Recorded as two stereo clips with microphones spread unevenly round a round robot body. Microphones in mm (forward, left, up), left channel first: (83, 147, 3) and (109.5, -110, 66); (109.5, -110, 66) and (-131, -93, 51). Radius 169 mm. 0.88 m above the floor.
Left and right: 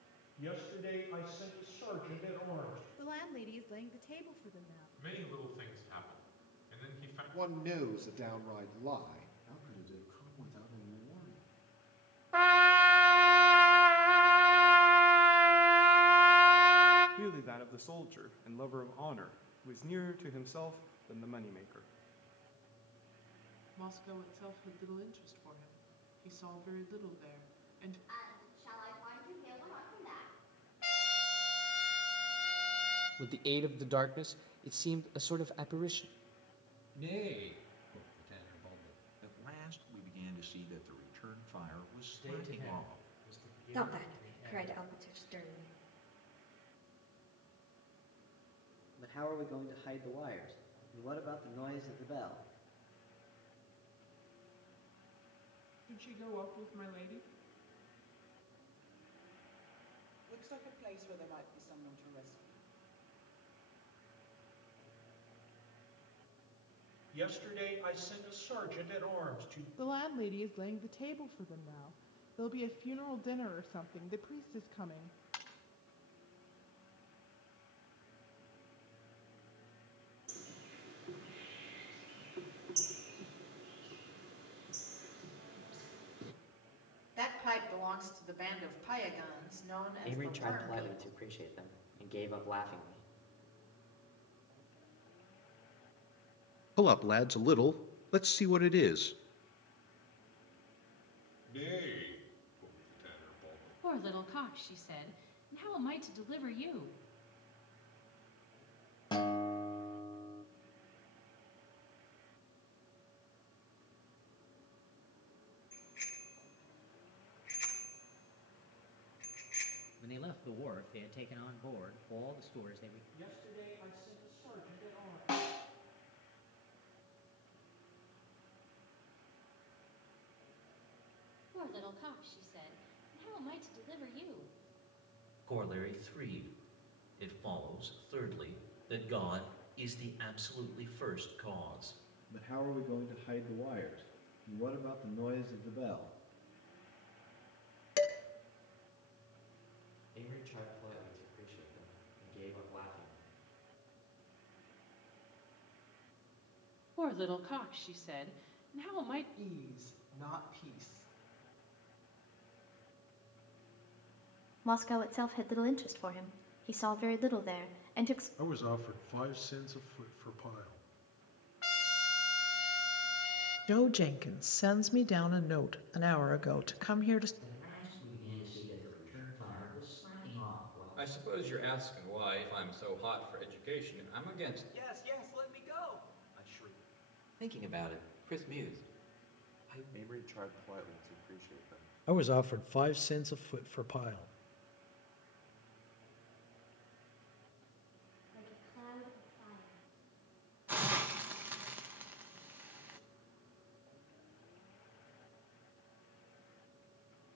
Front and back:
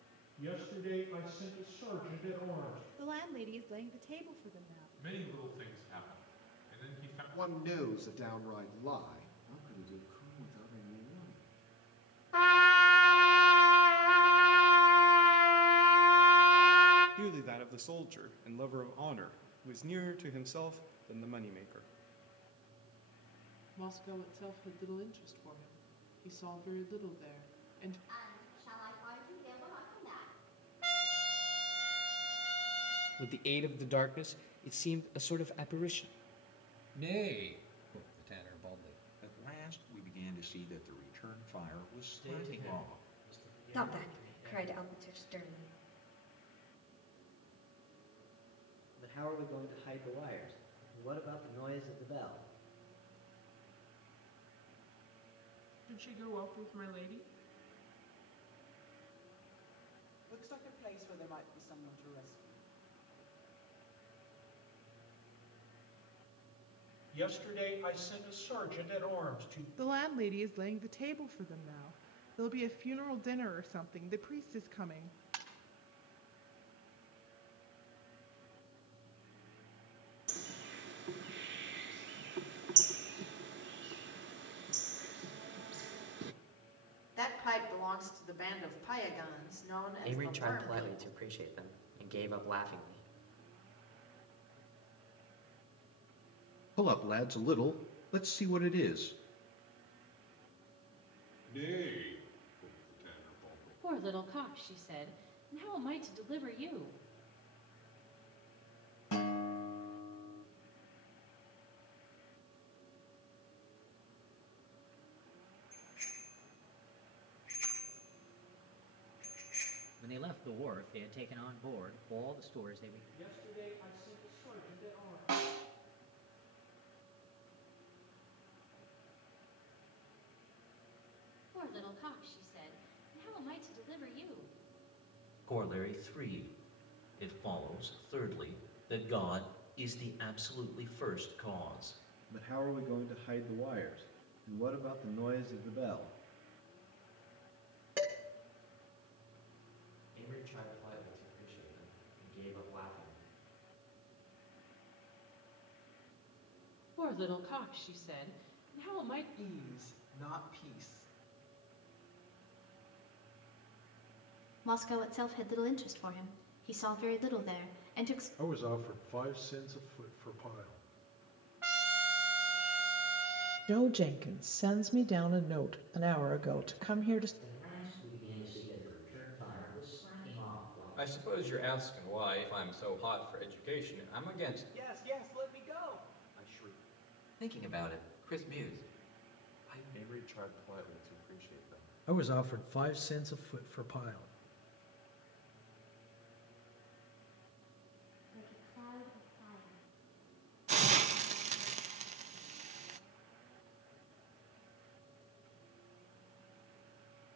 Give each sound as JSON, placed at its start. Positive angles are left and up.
{"t": 0.4, "sound": "a man speaking", "azimuth_deg": 50, "distance_m": 5.0}
{"t": 3.0, "sound": "a woman speaking", "azimuth_deg": 125, "distance_m": 1.0}
{"t": 5.0, "sound": "a man speaking", "azimuth_deg": 60, "distance_m": 7.5}
{"t": 7.3, "sound": "a man speaking", "azimuth_deg": -25, "distance_m": 1.7}
{"t": 9.5, "sound": "a man speaking", "azimuth_deg": 15, "distance_m": 7.0}
{"t": 12.3, "sound": "a trumpet", "azimuth_deg": -10, "distance_m": 1.0}
{"t": 17.2, "sound": "a man speaking", "azimuth_deg": 155, "distance_m": 0.9}
{"t": 23.8, "sound": "a woman speaking", "azimuth_deg": -65, "distance_m": 2.5}
{"t": 28.1, "sound": "a woman speaking", "azimuth_deg": 20, "distance_m": 8.0}
{"t": 30.8, "sound": "a trumpet", "azimuth_deg": 80, "distance_m": 4.0}
{"t": 33.2, "sound": "a man speaking", "azimuth_deg": 0, "distance_m": 0.6}
{"t": 37.0, "sound": "a man speaking", "azimuth_deg": -135, "distance_m": 1.0}
{"t": 39.2, "sound": "a man speaking", "azimuth_deg": -55, "distance_m": 1.6}
{"t": 42.1, "sound": "a man speaking", "azimuth_deg": 30, "distance_m": 7.0}
{"t": 43.7, "sound": "a woman speaking", "azimuth_deg": -25, "distance_m": 3.0}
{"t": 49.0, "sound": "a man speaking", "azimuth_deg": 25, "distance_m": 2.0}
{"t": 55.9, "sound": "a woman speaking", "azimuth_deg": 155, "distance_m": 2.5}
{"t": 60.3, "sound": "a woman speaking", "azimuth_deg": -25, "distance_m": 4.5}
{"t": 67.1, "sound": "a man speaking", "azimuth_deg": -40, "distance_m": 5.0}
{"t": 69.8, "sound": "a woman speaking", "azimuth_deg": 150, "distance_m": 0.6}
{"t": 75.3, "sound": "a ringtone", "azimuth_deg": 135, "distance_m": 2.5}
{"t": 80.3, "sound": "a bird", "azimuth_deg": -140, "distance_m": 0.8}
{"t": 87.2, "sound": "a woman speaking", "azimuth_deg": -25, "distance_m": 6.0}
{"t": 90.0, "sound": "a man speaking", "azimuth_deg": 155, "distance_m": 1.7}
{"t": 96.8, "sound": "a man speaking", "azimuth_deg": 50, "distance_m": 0.6}
{"t": 101.5, "sound": "a man speaking", "azimuth_deg": 60, "distance_m": 4.5}
{"t": 103.8, "sound": "a woman speaking", "azimuth_deg": 90, "distance_m": 1.8}
{"t": 109.1, "sound": "a guitar", "azimuth_deg": 20, "distance_m": 1.5}
{"t": 115.7, "sound": "a bicycle bell", "azimuth_deg": 45, "distance_m": 3.0}
{"t": 120.0, "sound": "a man speaking", "azimuth_deg": 135, "distance_m": 0.8}
{"t": 123.1, "sound": "a man speaking", "azimuth_deg": 0, "distance_m": 7.5}
{"t": 125.3, "sound": "a snare drum", "azimuth_deg": 135, "distance_m": 1.9}
{"t": 131.5, "sound": "a woman speaking", "azimuth_deg": -5, "distance_m": 4.5}
{"t": 135.5, "sound": "a man speaking", "azimuth_deg": -40, "distance_m": 3.5}
{"t": 142.3, "sound": "a man speaking", "azimuth_deg": 140, "distance_m": 1.2}
{"t": 148.0, "sound": "dishes clattering", "azimuth_deg": 90, "distance_m": 1.8}
{"t": 150.1, "sound": "a man speaking", "azimuth_deg": 30, "distance_m": 8.0}
{"t": 157.0, "sound": "a woman speaking", "azimuth_deg": 5, "distance_m": 2.0}
{"t": 159.4, "sound": "a woman speaking", "azimuth_deg": -5, "distance_m": 7.0}
{"t": 164.7, "sound": "a woman speaking", "azimuth_deg": 20, "distance_m": 1.6}
{"t": 168.4, "sound": "a man speaking", "azimuth_deg": 80, "distance_m": 1.6}
{"t": 171.6, "sound": "a trumpet", "azimuth_deg": 95, "distance_m": 1.7}
{"t": 173.7, "sound": "a woman speaking", "azimuth_deg": 105, "distance_m": 0.7}
{"t": 177.4, "sound": "a man speaking", "azimuth_deg": 50, "distance_m": 9.5}
{"t": 181.0, "sound": "a man speaking", "azimuth_deg": -35, "distance_m": 4.0}
{"t": 184.7, "sound": "a man speaking", "azimuth_deg": 65, "distance_m": 3.0}
{"t": 187.4, "sound": "a man speaking", "azimuth_deg": -20, "distance_m": 2.5}
{"t": 189.9, "sound": "a man speaking", "azimuth_deg": 0, "distance_m": 2.0}
{"t": 192.1, "sound": "a man speaking", "azimuth_deg": 40, "distance_m": 0.7}
{"t": 198.3, "sound": "a woman speaking", "azimuth_deg": 20, "distance_m": 7.0}
{"t": 200.7, "sound": "a hiss", "azimuth_deg": 175, "distance_m": 0.5}